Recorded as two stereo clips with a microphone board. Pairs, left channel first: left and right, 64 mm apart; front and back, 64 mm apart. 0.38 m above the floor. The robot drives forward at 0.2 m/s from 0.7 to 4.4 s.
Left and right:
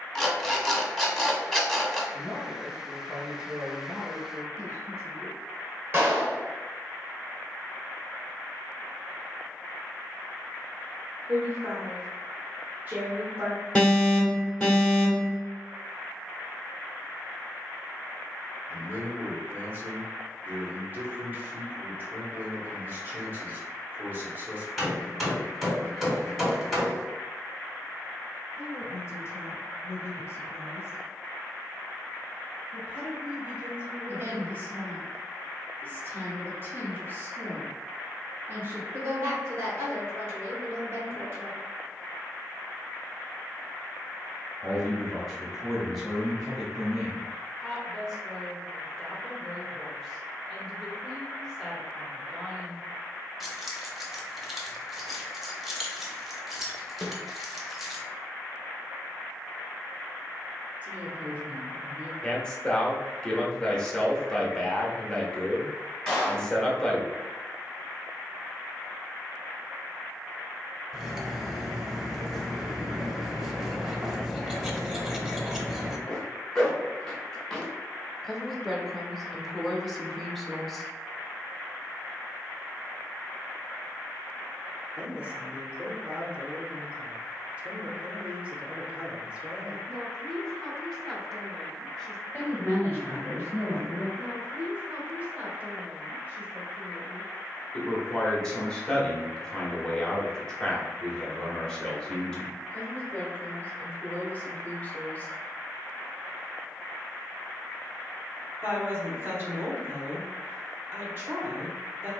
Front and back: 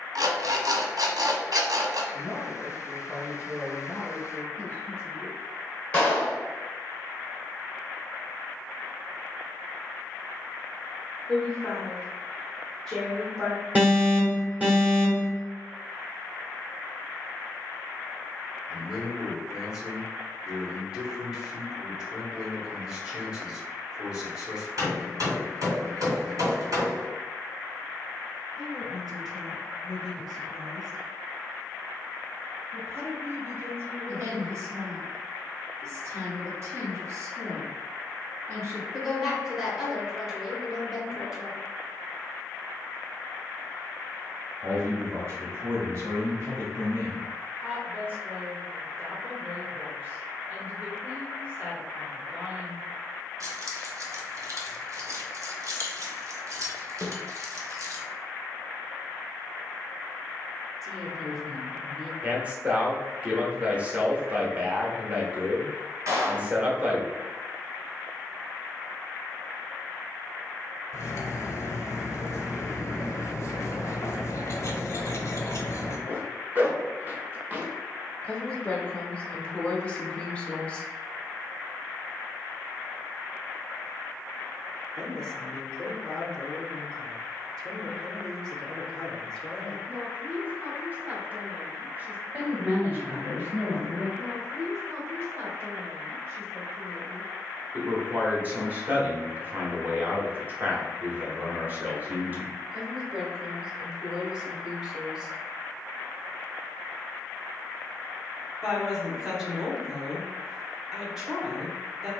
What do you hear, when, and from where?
0.1 s an alarm clock: straight behind, 0.9 m
2.1 s a man speaking: 30° right, 1.8 m; by 5.5 s 40° right, 1.6 m
5.9 s a clap: 55° right, 1.1 m
11.3 s a woman speaking: 80° right, 0.8 m
13.8 s an alarm: 150° left, 1.6 m
18.7 s a man speaking: 110° right, 1.2 m
24.8 s hammering: 175° right, 1.9 m
28.6 s a woman speaking: 95° left, 1.4 m
32.7 s a woman speaking: 155° right, 1.7 m
34.1 s a woman speaking: 145° right, 1.9 m
38.9 s a woman speaking: 100° right, 1.4 m
44.6 s a man speaking: straight behind, 1.8 m
47.6 s a woman speaking: 175° left, 1.4 m
53.4 s keys jangling: 175° right, 0.8 m
57.0 s a snare drum: 160° right, 0.6 m
60.8 s a man speaking: 80° right, 0.9 m
62.2 s a man speaking: 145° left, 0.8 m
66.1 s a clap: 170° left, 1.6 m
70.9 s cutlery clinking: 10° right, 0.6 m
76.1 s a zipper: 160° left, 1.0 m
78.2 s a woman speaking: 10° left, 0.8 m
85.0 s a man speaking: 60° right, 0.8 m
89.9 s a woman speaking: 160° left, 0.9 m
92.3 s a woman speaking: 140° left, 1.5 m
94.2 s a woman speaking: 145° right, 1.2 m
97.7 s a man speaking: 155° left, 1.0 m
102.7 s a woman speaking: 110° left, 1.0 m
108.6 s a woman speaking: 105° right, 1.3 m